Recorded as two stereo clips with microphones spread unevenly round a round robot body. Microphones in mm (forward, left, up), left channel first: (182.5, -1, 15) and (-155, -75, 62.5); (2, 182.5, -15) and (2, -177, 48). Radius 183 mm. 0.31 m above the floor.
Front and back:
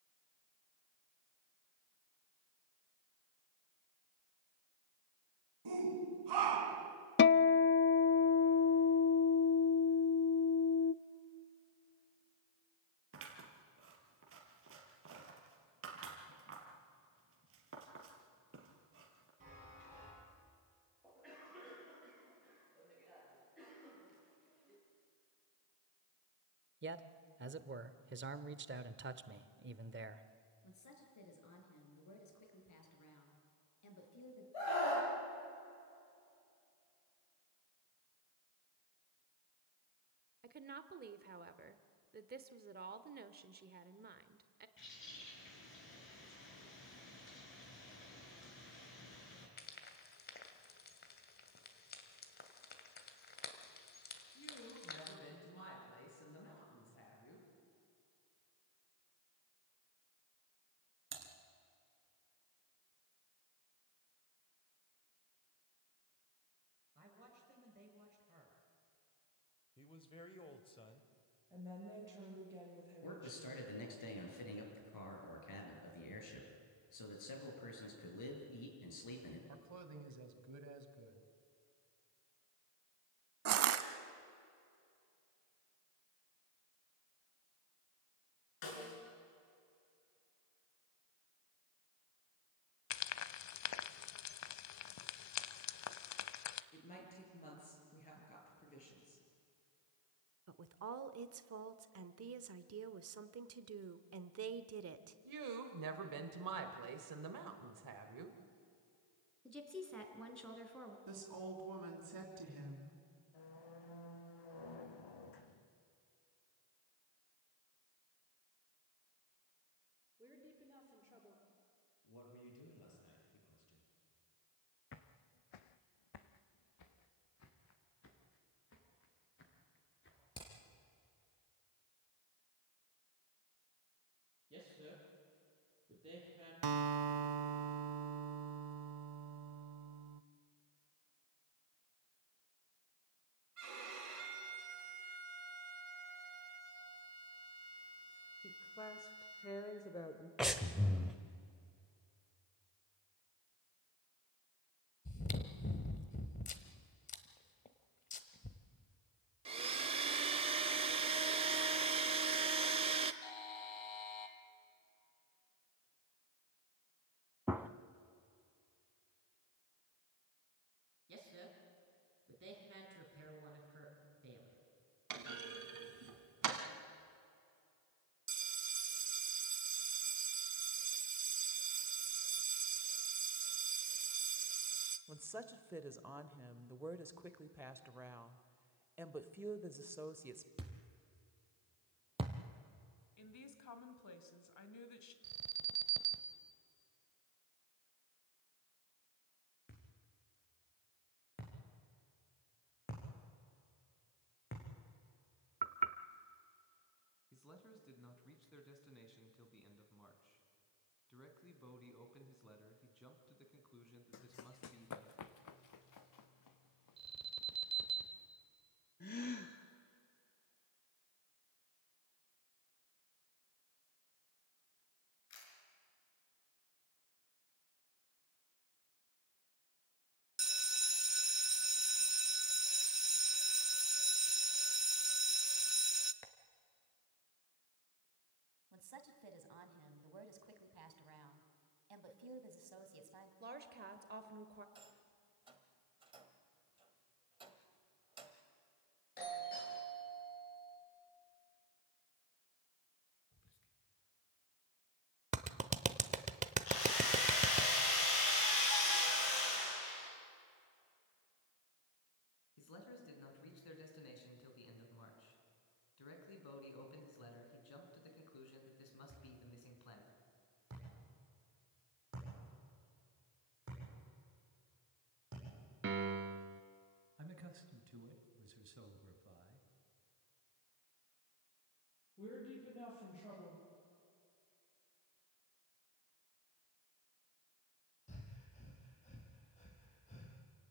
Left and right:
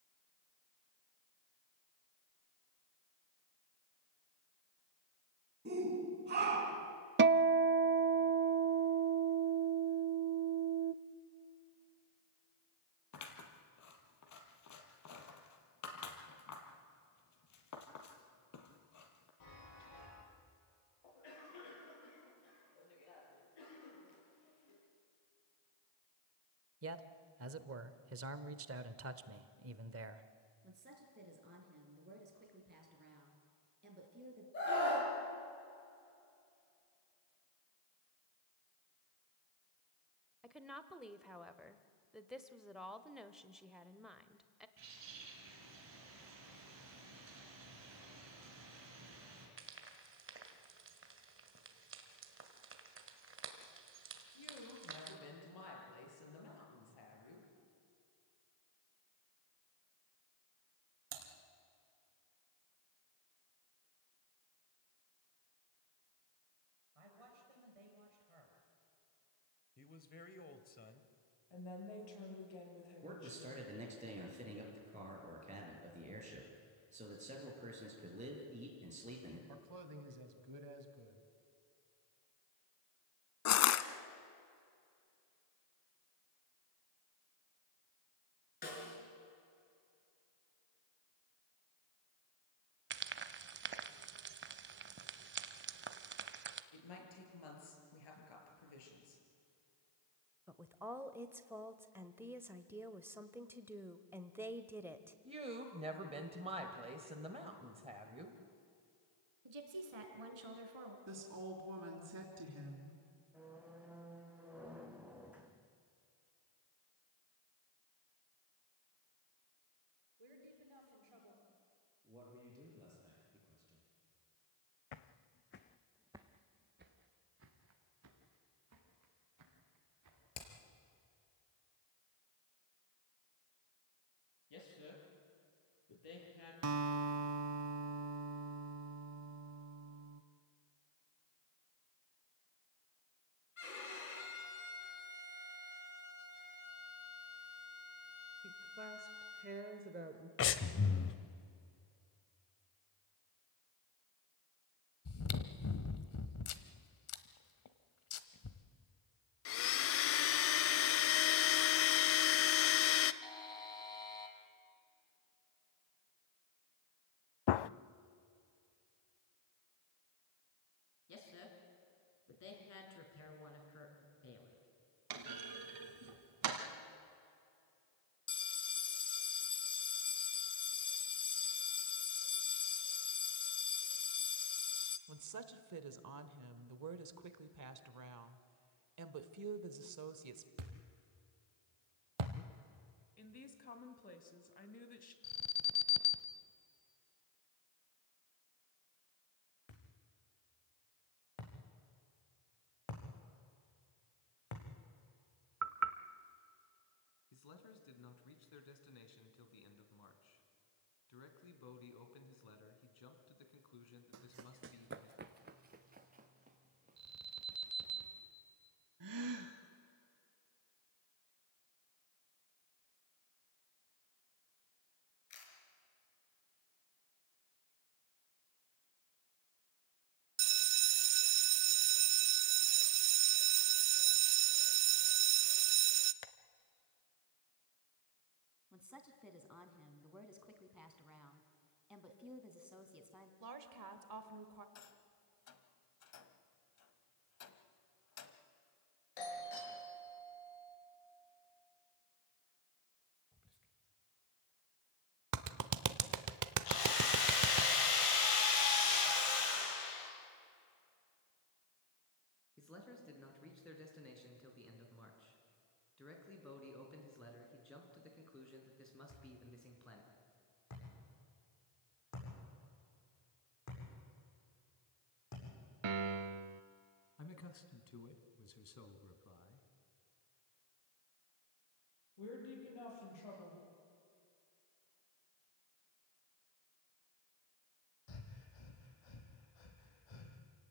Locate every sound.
5.7 s a shout: 155° right, 3 m
7.2 s a guitar: 25° right, 0.5 m
13.1 s scissors: 135° left, 2.5 m
19.4 s a chime: 125° left, 10 m
21.0 s a cough: 100° left, 9 m
26.8 s a man speaking: 125° right, 1.1 m
30.6 s a woman speaking: 25° right, 5 m
34.5 s a scream: 30° left, 9.5 m
40.4 s a woman speaking: 155° left, 1.0 m
44.8 s a bird: 40° right, 4.5 m
49.6 s frying: 35° right, 2 m
54.4 s a woman speaking: 70° left, 6 m
61.1 s typing on a keyboard: 110° right, 3 m
67.0 s a man speaking: 100° right, 5.5 m
69.8 s a man speaking: 65° left, 1.7 m
71.5 s a woman speaking: 110° left, 6.5 m
73.0 s a man speaking: 20° right, 5 m
79.5 s a man speaking: 130° right, 2.5 m
83.5 s crushing: 140° left, 0.8 m
88.6 s a snare drum: 25° left, 5.5 m
92.9 s frying: 25° right, 0.8 m
96.7 s a woman speaking: 80° left, 6 m
100.5 s a woman speaking: 175° left, 1.0 m
105.2 s a woman speaking: 170° right, 1.7 m
109.5 s a woman speaking: 75° right, 4 m
111.1 s a woman speaking: 135° right, 3 m
113.3 s a squeak: 5° right, 2.5 m
120.2 s a woman speaking: 85° right, 7 m
122.0 s a man speaking: 5° right, 7 m
124.9 s footsteps: 75° left, 1.2 m; by 130.2 s 45° right, 7 m
130.3 s hammering: 90° left, 3.5 m
134.5 s a man speaking: 115° left, 6.5 m
136.6 s a guitar: 140° right, 0.7 m
143.6 s a violin: 145° left, 4.5 m
148.4 s a woman speaking: 35° right, 1.4 m
150.4 s breathing: 95° left, 1.1 m
155.1 s chewing: 70° left, 1.2 m
159.4 s a blender: 115° left, 0.7 m
163.2 s a buzzer: 10° left, 2.5 m
167.5 s a gunshot: 105° left, 0.5 m
171.1 s a man speaking: 130° left, 5 m
175.1 s a clunk: 125° right, 2 m
178.3 s a bell: 130° left, 0.8 m
185.1 s a woman speaking: 75° right, 1.3 m
190.6 s a thud: 95° right, 2 m
193.2 s a woman speaking: 30° left, 1.9 m
195.2 s an alarm: 130° left, 1.0 m
199.7 s a thud: 80° left, 3.5 m
205.6 s knocking: 100° right, 0.9 m
207.3 s a man speaking: 100° left, 3 m
214.1 s running footsteps: 50° right, 0.7 m; by 217.0 s 20° right, 2.5 m
217.0 s an alarm: 90° right, 2.5 m
219.0 s a gasp: 50° right, 1.9 m
225.3 s a camera shutter: 55° left, 5 m
230.4 s a bell: 75° right, 0.6 m
236.2 s tapping: 95° left, 0.9 m
238.7 s a woman speaking: straight behind, 2.5 m
243.4 s a woman speaking: 105° right, 1.7 m
244.8 s a rattle: 115° left, 1.4 m
249.2 s a doorbell: 75° left, 6.5 m
253.3 s whispering: 10° left, 1.8 m
255.3 s a clap: 100° right, 0.9 m
256.6 s a drill: 65° left, 5 m
262.6 s a man speaking: 5° left, 4.5 m
269.1 s a thud: 135° left, 8.5 m
275.8 s a piano: 110° right, 1.1 m
277.2 s a man speaking: 135° left, 2 m
282.2 s a woman speaking: 85° left, 9 m
288.1 s breathing: 85° left, 4 m